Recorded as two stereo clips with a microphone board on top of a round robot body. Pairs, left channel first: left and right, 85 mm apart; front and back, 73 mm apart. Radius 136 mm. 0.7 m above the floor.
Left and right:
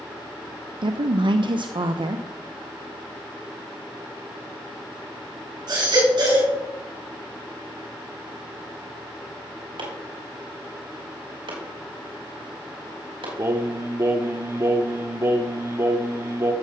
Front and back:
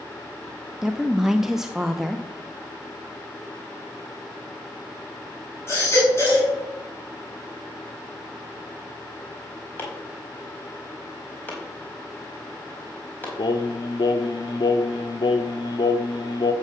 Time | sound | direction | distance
0.8 | a woman speaking | 95° right | 0.9 m
5.7 | a baby crying | 55° right | 6 m
9.8 | chopping | 70° right | 4.5 m
13.4 | singing | 30° right | 1.0 m